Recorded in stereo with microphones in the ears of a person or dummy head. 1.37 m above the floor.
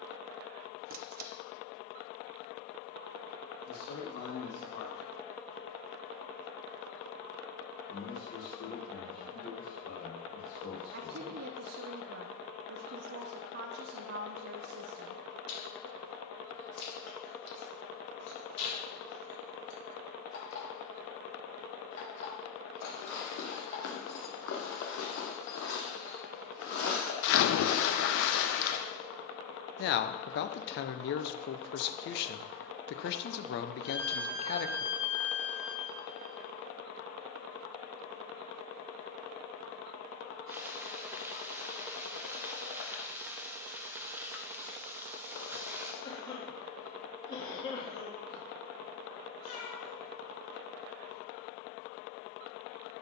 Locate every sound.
0.9 s a camera shutter: 55° right (ahead or behind), 0.5 m
3.7 s a man speaking: 65° left (ahead or behind), 3 m
7.9 s a man speaking: 60° left (ahead or behind), 4 m
10.9 s a woman speaking: 65° right (ahead or behind), 0.5 m
15.5 s chewing: 75° left (ahead or behind), 2.5 m
20.3 s an alarm clock: 65° left (ahead or behind), 4.5 m
22.8 s dishes clattering: 65° left (ahead or behind), 1.8 m
27.2 s a splash: 75° left (ahead or behind), 1.0 m
29.8 s a man speaking: 60° left (ahead or behind), 0.8 m
33.8 s a violin: 50° left (ahead or behind), 1.8 m
40.5 s frying: 20° right (ahead or behind), 0.6 m
46.0 s a cough: 40° left (ahead or behind), 2.5 m
49.4 s a cat meowing: 75° left (ahead or behind), 5 m